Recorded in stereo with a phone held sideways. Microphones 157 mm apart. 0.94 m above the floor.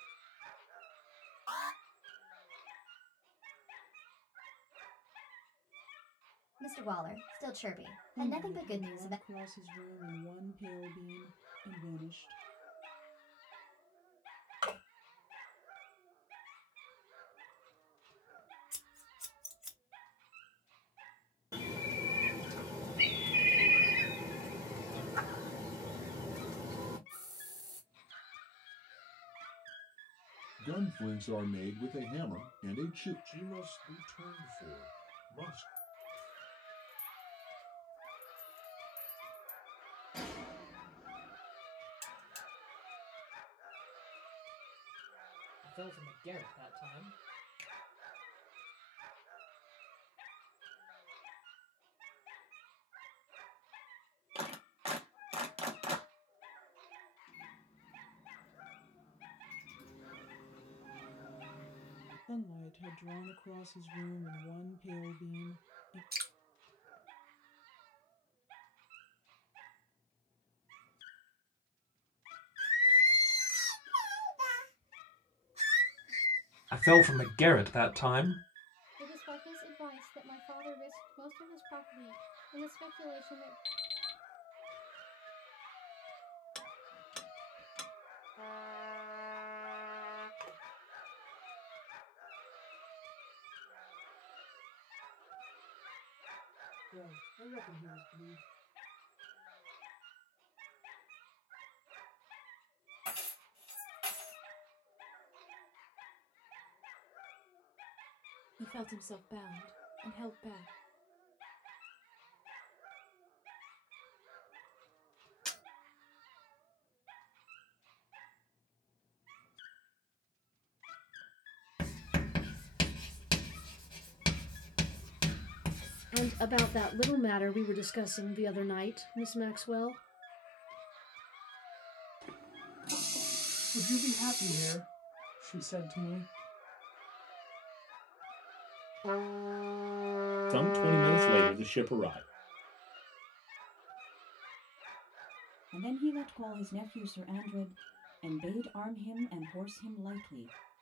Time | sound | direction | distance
1.5 | an alarm | 20° right (ahead or behind) | 1.6 m
6.6 | a woman speaking | 20° left (ahead or behind) | 1.2 m
8.2 | a woman speaking | 55° right (ahead or behind) | 1.0 m
14.6 | a splash | 30° right (ahead or behind) | 1.4 m
18.7 | scissors | 5° right (ahead or behind) | 1.1 m
21.5 | a bird | 20° right (ahead or behind) | 1.0 m
27.1 | a hiss | 25° right (ahead or behind) | 0.6 m
30.6 | a man speaking | 30° left (ahead or behind) | 1.4 m
33.2 | a man speaking | 20° right (ahead or behind) | 1.3 m
35.8 | a rattle | 20° right (ahead or behind) | 1.0 m
40.1 | a gunshot | centre (ahead or behind) | 1.0 m
42.0 | a buzzer | 45° right (ahead or behind) | 1.3 m
45.6 | a man speaking | 40° right (ahead or behind) | 0.9 m
47.6 | a finger snap | 35° right (ahead or behind) | 0.7 m
54.4 | a clap | 40° right (ahead or behind) | 0.7 m
57.3 | a microwave | 40° left (ahead or behind) | 1.3 m
62.3 | a woman speaking | 45° left (ahead or behind) | 0.6 m
66.1 | dripping | 80° right | 0.6 m
72.6 | singing | 45° right (ahead or behind) | 1.3 m
76.7 | a man speaking | 15° left (ahead or behind) | 1.1 m
79.0 | a woman speaking | 35° right (ahead or behind) | 0.9 m
83.7 | an alarm clock | 30° left (ahead or behind) | 0.9 m
86.5 | ticking | 5° left (ahead or behind) | 0.9 m
88.4 | a trumpet | 55° left (ahead or behind) | 0.7 m
90.4 | a splash | 65° right (ahead or behind) | 0.7 m
96.9 | a woman speaking | 45° left (ahead or behind) | 1.2 m
103.0 | keys jangling | 35° right (ahead or behind) | 1.3 m
108.6 | a woman speaking | 10° left (ahead or behind) | 0.9 m
115.5 | a camera shutter | 5° left (ahead or behind) | 1.2 m
121.8 | writing | 30° left (ahead or behind) | 1.1 m
126.1 | a woman speaking | 60° left (ahead or behind) | 0.6 m
132.2 | a running tap | 80° right | 0.7 m
133.7 | a man speaking | 15° left (ahead or behind) | 0.9 m
139.0 | a trumpet | 30° right (ahead or behind) | 0.6 m
140.5 | a man speaking | 50° right (ahead or behind) | 0.7 m
145.7 | a woman speaking | 40° right (ahead or behind) | 1.2 m